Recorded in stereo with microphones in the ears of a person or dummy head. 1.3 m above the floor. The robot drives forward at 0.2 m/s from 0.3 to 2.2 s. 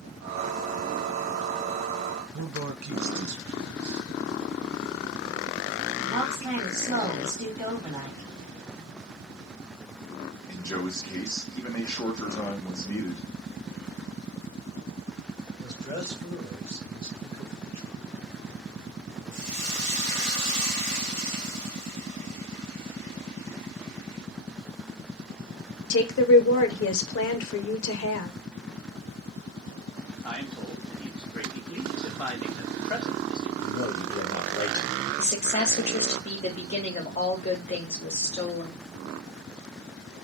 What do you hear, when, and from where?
2.3 s a man speaking: 60° right (ahead or behind), 1.0 m
6.0 s a woman speaking: 25° right (ahead or behind), 1.6 m
10.5 s a man speaking: 15° left (ahead or behind), 0.8 m
15.6 s a man speaking: 20° left (ahead or behind), 1.5 m
19.3 s frying: 30° left (ahead or behind), 1.5 m
25.9 s a woman speaking: 65° left (ahead or behind), 0.6 m
30.2 s a man speaking: 5° left (ahead or behind), 1.1 m
33.6 s a man speaking: 60° left (ahead or behind), 0.5 m
35.2 s a woman speaking: 35° left (ahead or behind), 1.0 m